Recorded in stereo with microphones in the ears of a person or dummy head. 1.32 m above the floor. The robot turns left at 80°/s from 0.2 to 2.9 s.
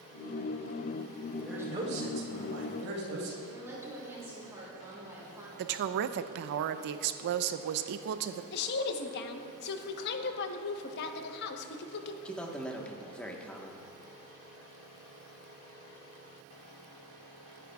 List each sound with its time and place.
1.4 s a man speaking: straight ahead, 4 m; by 3.3 s 120° right, 4 m
3.4 s a woman speaking: 15° right (ahead or behind), 3.5 m
5.6 s a woman speaking: 55° right (ahead or behind), 0.5 m
8.5 s a woman speaking: 55° left (ahead or behind), 1.0 m
12.2 s a man speaking: 5° left (ahead or behind), 1.3 m